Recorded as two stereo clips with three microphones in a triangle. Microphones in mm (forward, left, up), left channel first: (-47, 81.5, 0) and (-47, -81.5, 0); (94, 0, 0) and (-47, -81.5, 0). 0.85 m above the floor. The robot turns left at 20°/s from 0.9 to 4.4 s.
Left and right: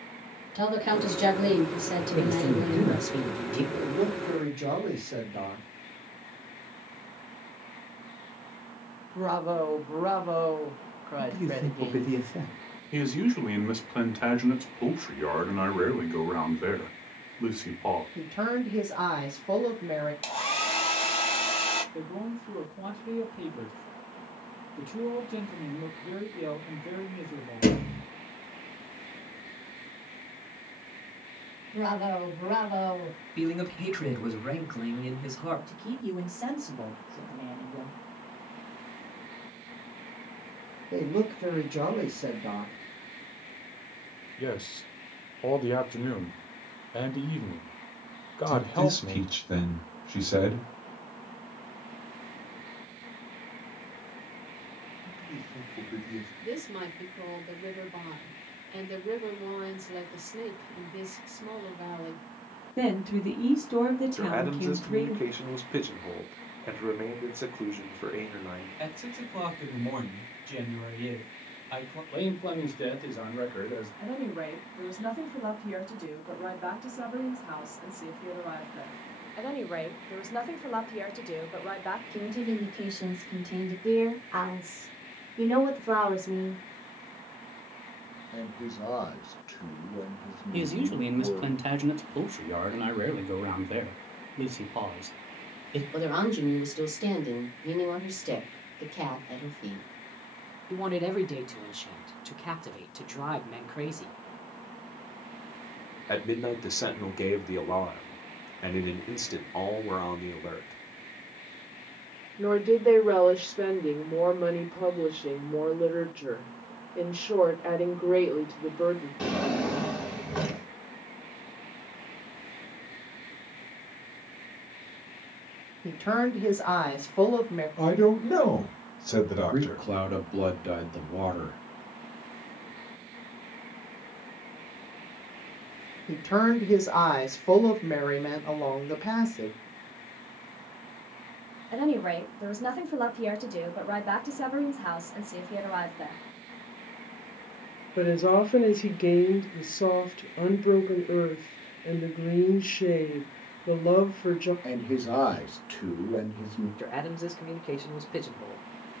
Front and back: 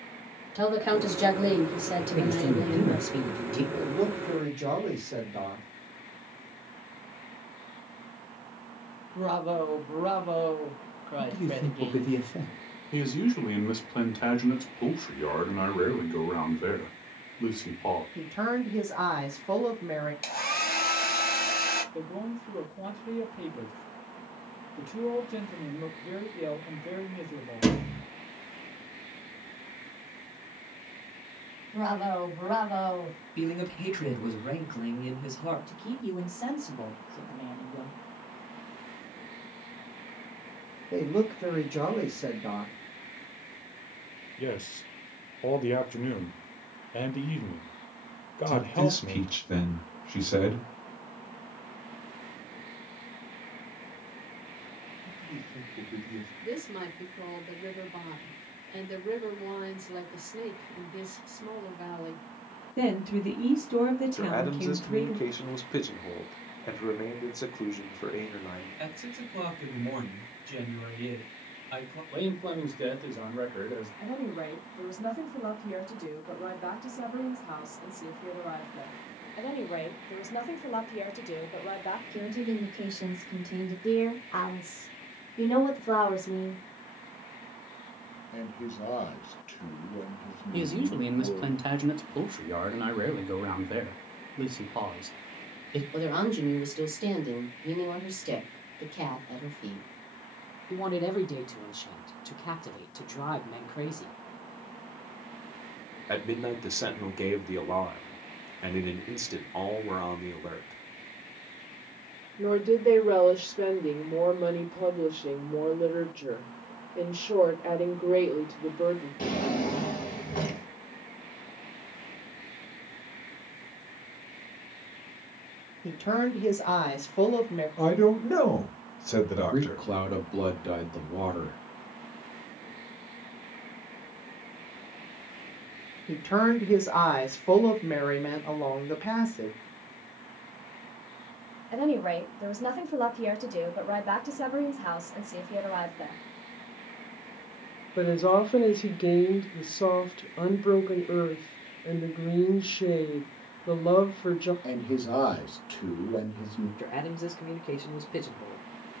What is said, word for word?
"Tell the Countess Jacqueline," he said to the man in blue. "It looked very jolly," said Dot. "Bravo, bravo!" cried Fred again. Will be the effect? He is usually in Miss Plantagenet's poultry yard, and I rarely go round there. Lucy paused. He turned his eyes full of Merrick. They're going through a quantity of papers. The two old gentlemen look very ill and very miserable. Bravo, bravo! Feeling of hatred was rankling in his heart. To keep you insensible, said the man in blue. They look very jolly, said Dot. Yes, all the afternoon and the evening. God help this me. Peach, then, she said. What do you think will be the... This might be called the river vine, and the river winds like a snake in this smaller valley. Then, through the east door of the town, Sir Adams's communication three... was pigeonholed, and remained in seclusion for eight or nine. At six o'clock in the morning, January eighth, I cl- Lane Fleming's death is on record as... At any rate, there was nothing for Lapierre to do but ride back to Savareen's house and see if he had arrived there. At any rate, there was nothing for Lapierre to do but ride back... Curative indications contained... Dear Alice, you know what the flowers mean. And his eyes, too, and his... He is usually in Miss Plantagenet's poultry yard, and I rarely go round there. Lucy paused. If Mother Ingenue was still standing, leaning on her stick, the cat at her feet. He wanted every day to enchant, to captivate, to drive men crazy. At midnight the sentinel gave the alarm, and in an instant all were on the alert. Nor did they relish spending more money publishing more literature, in short, adding greatly to the burden. He turned his eyes full of mer- I don't know, said the doctor. A great cloud of blood dyed the water. He turned his eyes full of merriment along the passage. At any rate, there was nothing for Lapierre to do but ride back to Savareen's house and see if he had arrived there. But as often as he gained the soft, unbroken earth and the green shade, the love for John... And his eyes, too, and his... Mister Adams's communication was pigeonholed,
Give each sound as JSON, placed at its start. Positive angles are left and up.
{"t": 0.6, "sound": "a woman speaking", "azimuth_deg": -75, "distance_m": 1.5}
{"t": 2.0, "sound": "a woman speaking", "azimuth_deg": -135, "distance_m": 1.7}
{"t": 3.7, "sound": "a man speaking", "azimuth_deg": -90, "distance_m": 1.2}
{"t": 9.2, "sound": "a woman speaking", "azimuth_deg": -155, "distance_m": 0.8}
{"t": 11.2, "sound": "a man speaking", "azimuth_deg": -20, "distance_m": 0.6}
{"t": 12.9, "sound": "a man speaking", "azimuth_deg": -15, "distance_m": 0.9}
{"t": 18.1, "sound": "a woman speaking", "azimuth_deg": -100, "distance_m": 0.8}
{"t": 20.2, "sound": "a hair dryer", "azimuth_deg": 40, "distance_m": 0.6}
{"t": 21.9, "sound": "a man speaking", "azimuth_deg": -130, "distance_m": 1.3}
{"t": 27.6, "sound": "a thud", "azimuth_deg": 120, "distance_m": 0.6}
{"t": 31.7, "sound": "a woman speaking", "azimuth_deg": -70, "distance_m": 1.8}
{"t": 33.4, "sound": "a man speaking", "azimuth_deg": 0, "distance_m": 1.4}
{"t": 35.7, "sound": "a man speaking", "azimuth_deg": -35, "distance_m": 1.2}
{"t": 40.9, "sound": "a man speaking", "azimuth_deg": -75, "distance_m": 0.9}
{"t": 44.4, "sound": "a man speaking", "azimuth_deg": 40, "distance_m": 0.6}
{"t": 48.5, "sound": "a man speaking", "azimuth_deg": -150, "distance_m": 1.7}
{"t": 55.0, "sound": "a man speaking", "azimuth_deg": -175, "distance_m": 1.2}
{"t": 56.4, "sound": "a woman speaking", "azimuth_deg": -140, "distance_m": 1.5}
{"t": 62.8, "sound": "a woman speaking", "azimuth_deg": -160, "distance_m": 1.6}
{"t": 64.2, "sound": "a man speaking", "azimuth_deg": -25, "distance_m": 0.6}
{"t": 68.8, "sound": "a man speaking", "azimuth_deg": -165, "distance_m": 2.0}
{"t": 72.1, "sound": "a man speaking", "azimuth_deg": 150, "distance_m": 1.2}
{"t": 74.0, "sound": "a woman speaking", "azimuth_deg": -155, "distance_m": 1.9}
{"t": 79.4, "sound": "a woman speaking", "azimuth_deg": 10, "distance_m": 0.6}
{"t": 82.1, "sound": "a woman speaking", "azimuth_deg": -175, "distance_m": 1.9}
{"t": 83.8, "sound": "a woman speaking", "azimuth_deg": -20, "distance_m": 0.7}
{"t": 88.3, "sound": "a man speaking", "azimuth_deg": 30, "distance_m": 0.8}
{"t": 90.5, "sound": "a man speaking", "azimuth_deg": -105, "distance_m": 0.6}
{"t": 95.9, "sound": "a woman speaking", "azimuth_deg": -160, "distance_m": 1.7}
{"t": 100.7, "sound": "a man speaking", "azimuth_deg": -5, "distance_m": 0.6}
{"t": 106.1, "sound": "a man speaking", "azimuth_deg": 150, "distance_m": 0.7}
{"t": 112.4, "sound": "a woman speaking", "azimuth_deg": -170, "distance_m": 1.8}
{"t": 119.2, "sound": "a drawer", "azimuth_deg": -5, "distance_m": 1.2}
{"t": 125.8, "sound": "a woman speaking", "azimuth_deg": 15, "distance_m": 0.9}
{"t": 127.8, "sound": "a man speaking", "azimuth_deg": 70, "distance_m": 0.8}
{"t": 129.3, "sound": "a man speaking", "azimuth_deg": -95, "distance_m": 1.1}
{"t": 136.1, "sound": "a woman speaking", "azimuth_deg": 75, "distance_m": 0.8}
{"t": 141.7, "sound": "a woman speaking", "azimuth_deg": -130, "distance_m": 1.2}
{"t": 148.0, "sound": "a woman speaking", "azimuth_deg": 80, "distance_m": 0.5}
{"t": 154.6, "sound": "a man speaking", "azimuth_deg": 20, "distance_m": 1.0}
{"t": 156.8, "sound": "a man speaking", "azimuth_deg": 5, "distance_m": 0.6}